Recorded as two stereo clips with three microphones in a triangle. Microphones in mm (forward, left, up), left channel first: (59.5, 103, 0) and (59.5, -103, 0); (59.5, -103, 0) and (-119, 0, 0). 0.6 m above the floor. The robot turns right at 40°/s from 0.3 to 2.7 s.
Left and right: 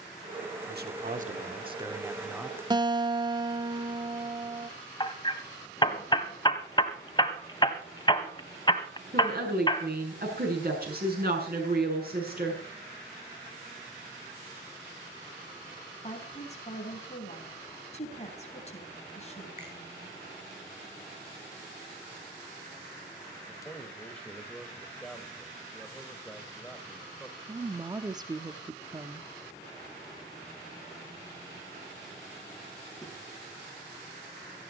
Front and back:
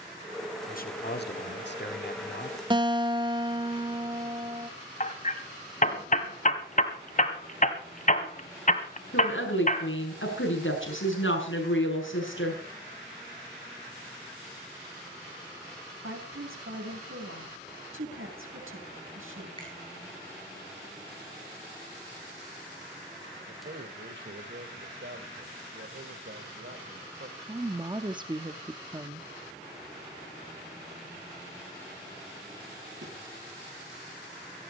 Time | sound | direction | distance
0.7 | a man speaking | 70° right | 1.9 m
2.7 | a guitar | 150° right | 0.8 m
5.0 | hammering | 20° left | 1.7 m
9.1 | a woman speaking | 50° right | 6.5 m
16.0 | a woman speaking | 145° left | 4 m
19.6 | a finger snap | 100° right | 10 m
23.5 | a man speaking | 175° left | 2 m
27.4 | a woman speaking | 150° right | 0.7 m
33.0 | a thud | straight behind | 4 m